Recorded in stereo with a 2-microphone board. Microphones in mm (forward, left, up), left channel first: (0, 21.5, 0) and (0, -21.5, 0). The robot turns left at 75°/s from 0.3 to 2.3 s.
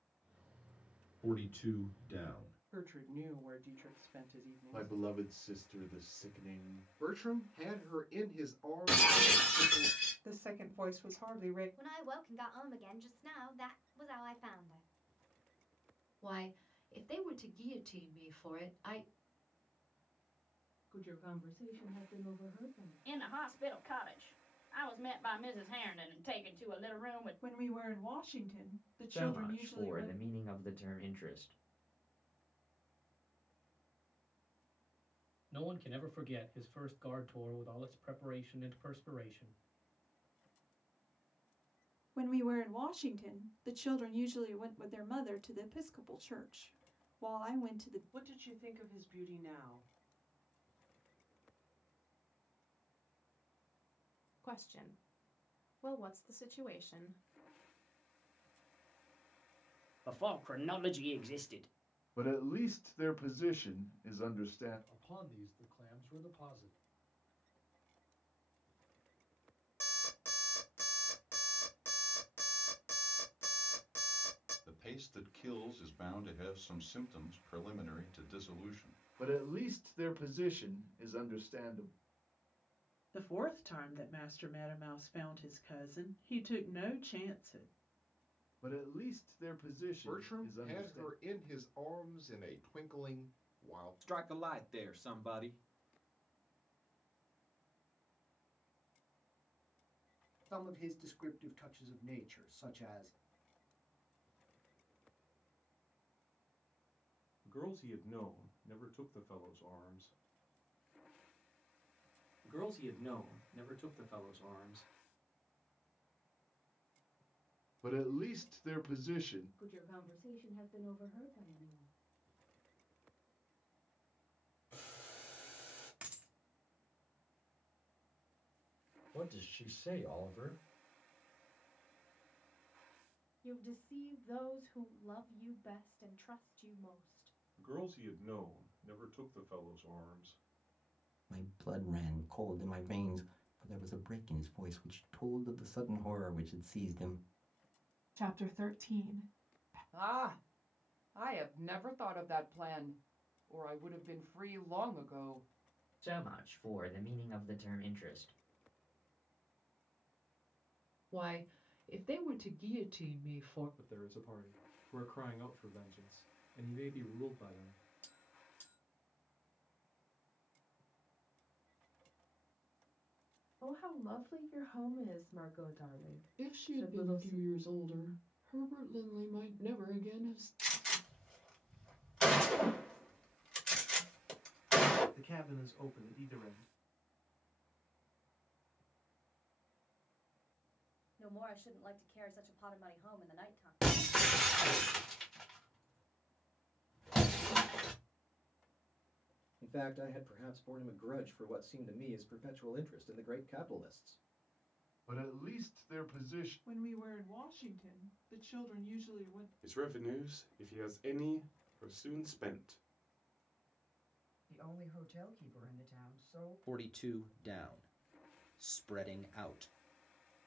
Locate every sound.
1.2 s a man speaking: 140° left, 1.6 m; by 2.6 s 55° left, 1.6 m
2.7 s a woman speaking: 65° right (ahead or behind), 0.7 m
4.7 s a man speaking: 15° left (ahead or behind), 0.8 m
7.0 s a man speaking: 5° left (ahead or behind), 1.3 m
8.9 s breaking glass: 15° left (ahead or behind), 1.5 m
10.2 s a woman speaking: 50° right (ahead or behind), 0.7 m
11.8 s a woman speaking: centre (ahead or behind), 0.7 m
16.2 s a woman speaking: 15° left (ahead or behind), 1.4 m
20.9 s a woman speaking: 40° left (ahead or behind), 0.9 m
23.1 s a woman speaking: 50° left (ahead or behind), 1.4 m
27.4 s a woman speaking: 45° left (ahead or behind), 1.2 m
29.1 s a man speaking: 45° left (ahead or behind), 0.6 m
35.5 s a man speaking: 5° left (ahead or behind), 1.1 m
42.2 s a woman speaking: 5° right (ahead or behind), 0.5 m
48.1 s a woman speaking: 50° right (ahead or behind), 0.8 m
54.4 s a woman speaking: 65° left (ahead or behind), 0.6 m
60.1 s a man speaking: 5° left (ahead or behind), 0.5 m
62.2 s a man speaking: 65° left (ahead or behind), 0.6 m
64.9 s a man speaking: 75° left (ahead or behind), 1.5 m
69.8 s an alarm clock: 60° left (ahead or behind), 1.0 m
74.7 s a man speaking: 5° left (ahead or behind), 0.9 m
79.2 s a man speaking: 40° right (ahead or behind), 0.7 m
83.1 s a woman speaking: 55° left (ahead or behind), 0.8 m
88.6 s a man speaking: 70° left (ahead or behind), 0.5 m
90.0 s a man speaking: 25° left (ahead or behind), 0.7 m
94.0 s a man speaking: 5° right (ahead or behind), 0.6 m
100.5 s a man speaking: 10° left (ahead or behind), 1.3 m
107.5 s a man speaking: 70° left (ahead or behind), 0.5 m
112.4 s a man speaking: 10° left (ahead or behind), 0.9 m
117.8 s a man speaking: 15° left (ahead or behind), 0.6 m
119.6 s a woman speaking: 50° left (ahead or behind), 0.8 m
124.7 s boiling: 45° left (ahead or behind), 1.7 m
126.0 s a dropped coin: 25° right (ahead or behind), 0.8 m
129.1 s a man speaking: 55° left (ahead or behind), 1.1 m
133.4 s a woman speaking: 40° left (ahead or behind), 0.9 m
137.6 s a man speaking: 55° right (ahead or behind), 0.7 m
141.3 s a man speaking: 15° right (ahead or behind), 0.7 m
148.2 s a woman speaking: 85° right, 0.6 m
149.9 s a woman speaking: 70° right (ahead or behind), 0.6 m
156.0 s a man speaking: 70° left (ahead or behind), 1.0 m
161.1 s a woman speaking: 25° right (ahead or behind), 0.6 m
163.8 s a man speaking: 50° left (ahead or behind), 0.7 m
168.0 s a bell: 50° left (ahead or behind), 0.8 m
173.6 s a woman speaking: 60° left (ahead or behind), 1.2 m
176.4 s a woman speaking: 45° right (ahead or behind), 0.7 m
180.6 s a gunshot: 15° left (ahead or behind), 1.3 m
185.2 s a man speaking: 60° left (ahead or behind), 1.5 m
191.2 s a woman speaking: 55° left (ahead or behind), 0.8 m
193.8 s breaking glass: 10° left (ahead or behind), 0.8 m
199.6 s a man speaking: 25° left (ahead or behind), 0.8 m
205.1 s a man speaking: 60° left (ahead or behind), 1.6 m
206.7 s a woman speaking: 35° left (ahead or behind), 1.0 m
209.6 s a man speaking: 15° right (ahead or behind), 0.8 m
214.5 s a woman speaking: 20° left (ahead or behind), 1.4 m
216.7 s a man speaking: 15° left (ahead or behind), 0.5 m